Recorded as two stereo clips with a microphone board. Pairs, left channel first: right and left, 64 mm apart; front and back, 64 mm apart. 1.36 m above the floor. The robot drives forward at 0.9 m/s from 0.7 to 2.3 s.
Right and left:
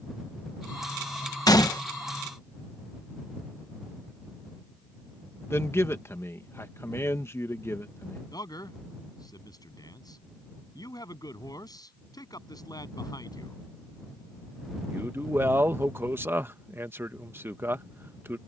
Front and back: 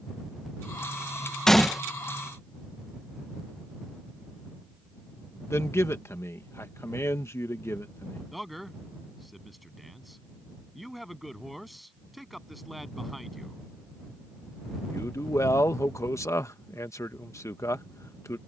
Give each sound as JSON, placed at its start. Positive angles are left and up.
{"t": 1.5, "sound": "a gunshot", "azimuth_deg": -80}
{"t": 5.5, "sound": "a man speaking", "azimuth_deg": -45}
{"t": 8.3, "sound": "a man speaking", "azimuth_deg": -90}
{"t": 14.9, "sound": "a man speaking", "azimuth_deg": 40}